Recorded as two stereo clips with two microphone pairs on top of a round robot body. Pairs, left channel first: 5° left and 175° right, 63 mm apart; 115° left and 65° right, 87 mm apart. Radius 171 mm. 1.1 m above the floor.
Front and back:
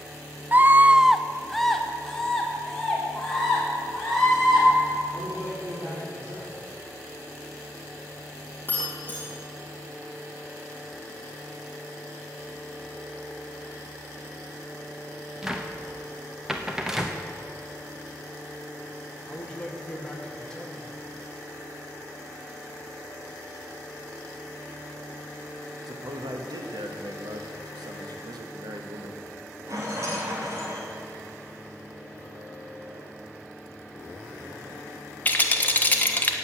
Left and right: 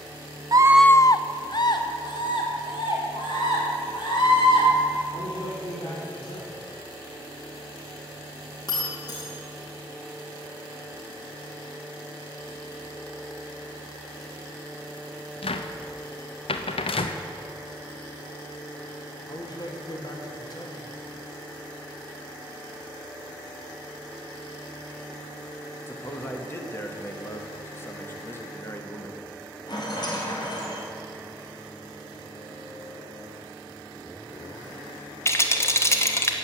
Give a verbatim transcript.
Suppose I did dare to make love to someone's music very woman.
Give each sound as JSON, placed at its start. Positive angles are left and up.
{"t": 0.5, "sound": "a scream", "azimuth_deg": -110, "distance_m": 0.6}
{"t": 5.1, "sound": "a man speaking", "azimuth_deg": 130, "distance_m": 5.0}
{"t": 8.7, "sound": "breaking glass", "azimuth_deg": 65, "distance_m": 2.0}
{"t": 15.4, "sound": "a cupboard door", "azimuth_deg": 105, "distance_m": 0.7}
{"t": 19.3, "sound": "a man speaking", "azimuth_deg": 80, "distance_m": 2.5}
{"t": 25.9, "sound": "a man speaking", "azimuth_deg": 180, "distance_m": 1.5}
{"t": 29.7, "sound": "a rattle", "azimuth_deg": 145, "distance_m": 3.5}
{"t": 35.2, "sound": "a rattle", "azimuth_deg": 65, "distance_m": 1.4}